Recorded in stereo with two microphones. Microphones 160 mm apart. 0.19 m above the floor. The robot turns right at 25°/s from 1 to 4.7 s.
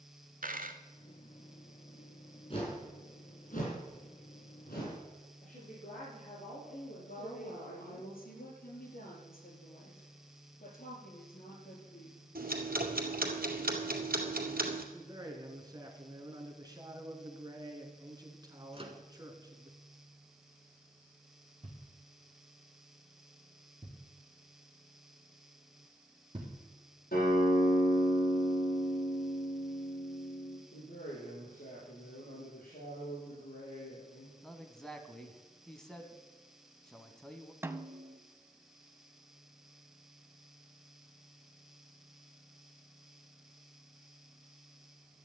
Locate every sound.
0.4 s a dropped coin: 65° right (ahead or behind), 1.0 m
2.5 s a whoosh: 35° left (ahead or behind), 7 m; by 5.0 s 80° left, 7 m
5.4 s a woman speaking: 55° left (ahead or behind), 3.5 m
7.1 s a woman speaking: 75° left (ahead or behind), 4.5 m
12.3 s ticking: 75° right (ahead or behind), 2 m
14.9 s a man speaking: 25° right (ahead or behind), 2.5 m
18.7 s a microwave: 40° right (ahead or behind), 1.6 m
21.6 s a thud: 35° right (ahead or behind), 4 m
27.1 s a guitar: 75° left (ahead or behind), 5.5 m
30.7 s a man speaking: 65° left (ahead or behind), 5.5 m
34.4 s a man speaking: 5° left (ahead or behind), 1.3 m
37.6 s a snare drum: 15° right (ahead or behind), 0.6 m